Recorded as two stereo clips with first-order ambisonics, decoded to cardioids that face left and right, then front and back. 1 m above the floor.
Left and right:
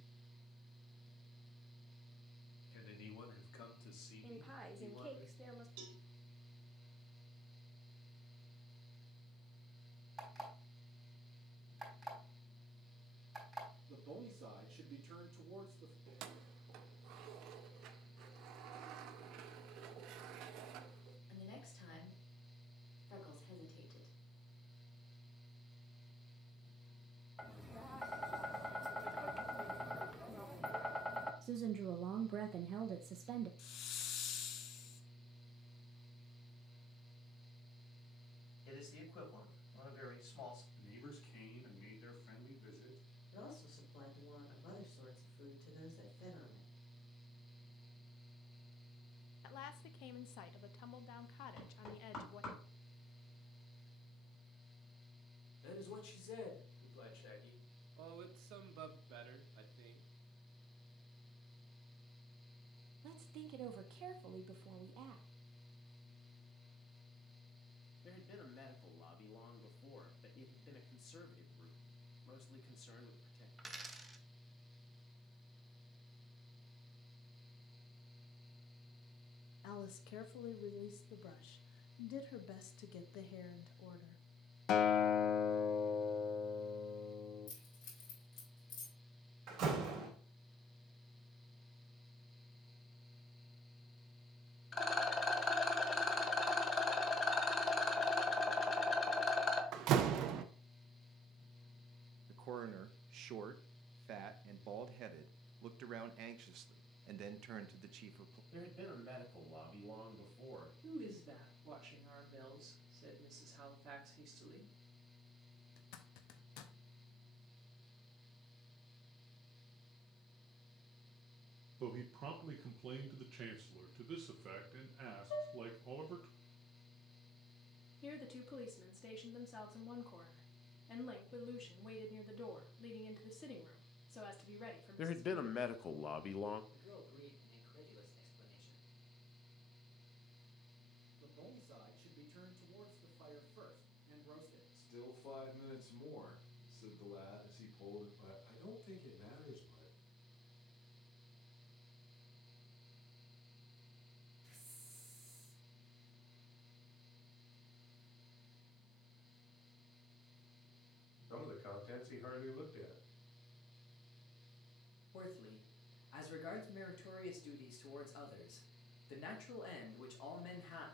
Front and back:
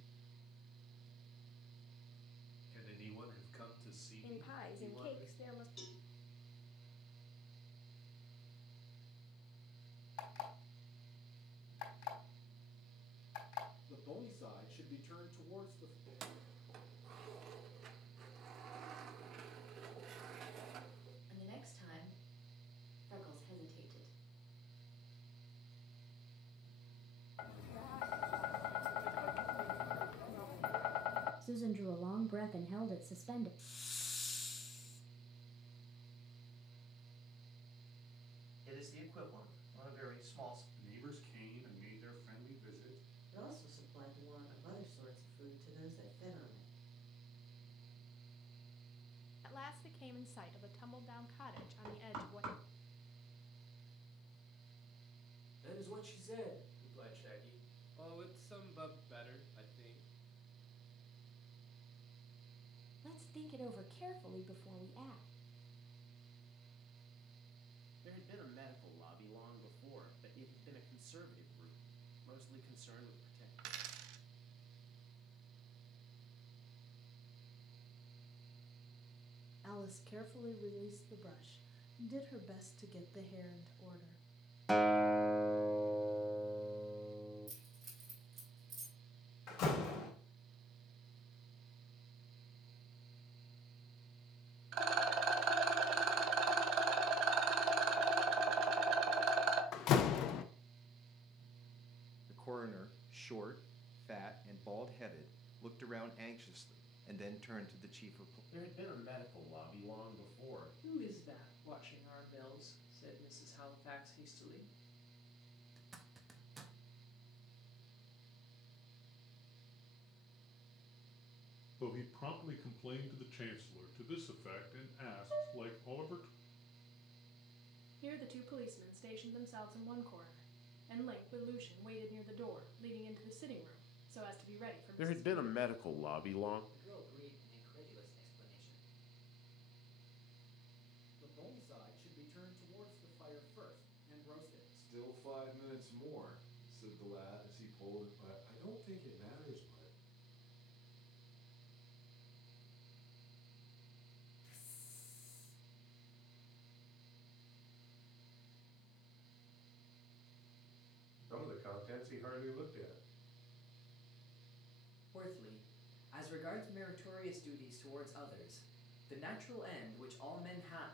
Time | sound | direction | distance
2.7 | a man speaking | 65° left | 1.7 m
4.2 | a woman speaking | 5° right | 0.8 m
5.8 | a cowbell | 80° right | 2 m
10.2 | an alarm clock | 5° right | 3.5 m
13.9 | a man speaking | 35° right | 2.5 m
16.1 | keys jangling | 125° right | 0.6 m
21.3 | a woman speaking | 125° left | 3.5 m
27.4 | tapping | straight ahead | 0.6 m
31.4 | a woman speaking | 115° right | 0.6 m
33.6 | a hiss | 70° left | 0.6 m
38.6 | a man speaking | 115° left | 4 m
40.8 | a man speaking | 115° left | 4 m
43.3 | a woman speaking | 125° left | 3 m
49.4 | a woman speaking | 70° left | 0.7 m
51.6 | knocking | 145° left | 3.5 m
55.6 | a man speaking | 90° left | 2.5 m
58.0 | a man speaking | 95° right | 1.0 m
63.0 | a woman speaking | 95° right | 1.0 m
68.0 | a man speaking | 145° left | 1.5 m
73.6 | a dropped coin | 175° right | 0.7 m
79.6 | a woman speaking | 90° left | 1.0 m
84.7 | a guitar | 95° left | 0.5 m
87.5 | keys jangling | 100° left | 4 m
89.5 | a door slam | 40° right | 2.5 m
94.7 | a rattle | 155° left | 0.9 m
99.7 | a door slam | 45° right | 0.6 m
102.3 | a man speaking | 100° right | 0.7 m
108.5 | a man speaking | 20° left | 2.5 m
110.8 | a woman speaking | 25° right | 1.9 m
115.8 | a zipper | 105° left | 0.7 m
121.8 | a man speaking | 55° right | 0.9 m
125.3 | dishes clattering | 120° left | 4 m
128.0 | a woman speaking | 155° left | 1.5 m
135.0 | a man speaking | 30° left | 0.6 m
136.7 | a man speaking | 115° left | 3.5 m
141.2 | a man speaking | 70° right | 2.5 m
144.7 | a man speaking | 125° left | 2.5 m
148.2 | a man speaking | 110° left | 4 m
154.4 | a hiss | straight ahead | 2 m
161.3 | a man speaking | 95° left | 3.5 m
165.1 | a man speaking | 65° left | 1.9 m